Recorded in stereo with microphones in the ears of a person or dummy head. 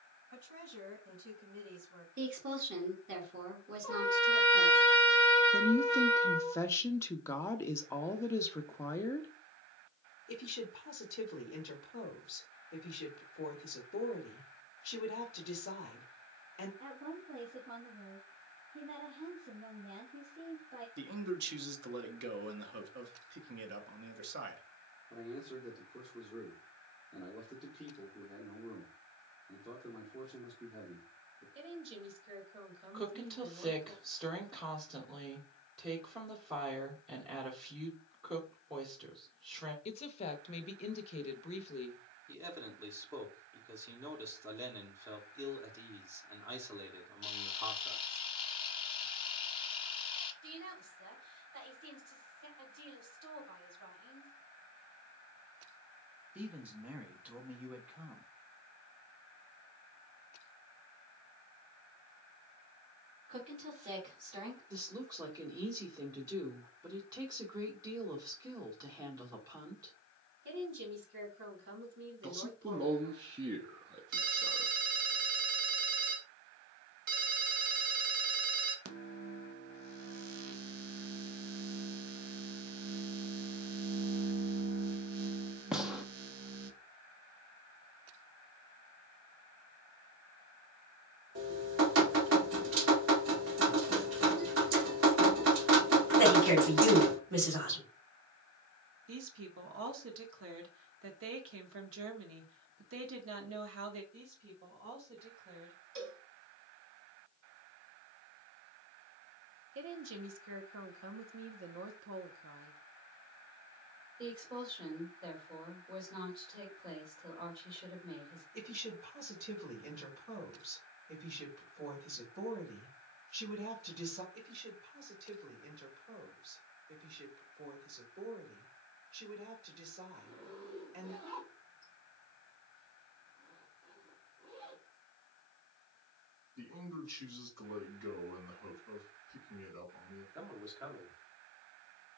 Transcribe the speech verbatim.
The expulsion, therefore, was not to take place. Then you think confession to God is all that is required? If he should positively interpose, if he should put forth his authority, she would have to decide. And at one place upon the road, he met a handsome young man who seemed by... The angler chooses to let it go in the hope of picking it up on the other side. I answered that the push was rude, and I left it to people who had no room, and thought that my fortune must be heavy. Cook until thick, stirring constantly. Take from the fire and add a few cooked oysters, shrimp. Its effect may be indicated briefly. He evidently spoke because he noticed Olenin felt ill at ease and isolated among the Cossacks. Do you notice, sir, that he seems to set a deal of store by his writings? Stevens and Mary told me you had come. Cook until thick, stirring. This looks like an easy thing to do, but it takes a great deal of skill to handle a punt. Get in, Jimmy Scarecrow, and come with me to the Does North Pole. Does it belong here? I think so. That he cared for you, Missus Osmond. These people also declared that they came from Germany, but they did not know how they... These people also declared... Get in, Jimmy Scarecrow, and come with me to the North Pole, cried. The expulsion, therefore, was not to take place till Archie should have made his... If he should positively interpose, if he should put forth his authority, she would have to decide. If he should positively interpose, if he should put forth his authority, she would have to decide. And the angler chooses to let it go in the hope of picking it up on the... Someone was coming.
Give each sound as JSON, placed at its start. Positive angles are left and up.
{"t": 0.3, "sound": "a woman speaking", "side_deg": -65, "distance_m": 2.5}
{"t": 2.2, "sound": "a woman speaking", "side_deg": -45, "distance_m": 1.5}
{"t": 3.8, "sound": "a trumpet", "side_deg": 15, "distance_m": 1.2}
{"t": 5.5, "sound": "a woman speaking", "side_deg": 20, "distance_m": 0.6}
{"t": 10.3, "sound": "a woman speaking", "side_deg": 75, "distance_m": 0.9}
{"t": 16.8, "sound": "a woman speaking", "side_deg": -45, "distance_m": 1.3}
{"t": 21.0, "sound": "a man speaking", "side_deg": -50, "distance_m": 1.0}
{"t": 25.1, "sound": "a man speaking", "side_deg": -10, "distance_m": 1.1}
{"t": 31.6, "sound": "a woman speaking", "side_deg": -25, "distance_m": 1.3}
{"t": 32.9, "sound": "a woman speaking", "side_deg": -25, "distance_m": 1.1}
{"t": 39.9, "sound": "a woman speaking", "side_deg": 45, "distance_m": 0.7}
{"t": 42.3, "sound": "a man speaking", "side_deg": -10, "distance_m": 0.8}
{"t": 47.2, "sound": "a camera shutter", "side_deg": 40, "distance_m": 0.6}
{"t": 50.4, "sound": "a woman speaking", "side_deg": -70, "distance_m": 3.0}
{"t": 56.4, "sound": "a man speaking", "side_deg": -15, "distance_m": 0.6}
{"t": 63.3, "sound": "a woman speaking", "side_deg": -45, "distance_m": 1.8}
{"t": 64.7, "sound": "a woman speaking", "side_deg": -25, "distance_m": 1.5}
{"t": 70.5, "sound": "a woman speaking", "side_deg": -65, "distance_m": 2.5}
{"t": 72.2, "sound": "a man speaking", "side_deg": -25, "distance_m": 0.6}
{"t": 74.1, "sound": "a ringtone", "side_deg": -45, "distance_m": 0.9}
{"t": 78.8, "sound": "a microwave", "side_deg": -50, "distance_m": 0.6}
{"t": 85.7, "sound": "a gunshot", "side_deg": 0, "distance_m": 0.5}
{"t": 91.3, "sound": "dripping", "side_deg": -75, "distance_m": 1.8}
{"t": 96.2, "sound": "a woman speaking", "side_deg": -65, "distance_m": 2.5}
{"t": 99.1, "sound": "a woman speaking", "side_deg": -65, "distance_m": 1.2}
{"t": 104.1, "sound": "a woman speaking", "side_deg": -55, "distance_m": 2.0}
{"t": 106.0, "sound": "a cowbell", "side_deg": -75, "distance_m": 3.0}
{"t": 109.8, "sound": "a woman speaking", "side_deg": -75, "distance_m": 0.8}
{"t": 114.2, "sound": "a woman speaking", "side_deg": -30, "distance_m": 2.0}
{"t": 118.5, "sound": "a woman speaking", "side_deg": -60, "distance_m": 2.5}
{"t": 124.3, "sound": "a woman speaking", "side_deg": -50, "distance_m": 1.9}
{"t": 130.2, "sound": "a zipper", "side_deg": -35, "distance_m": 2.5}
{"t": 136.6, "sound": "a man speaking", "side_deg": -60, "distance_m": 3.0}
{"t": 140.3, "sound": "a man speaking", "side_deg": -25, "distance_m": 1.3}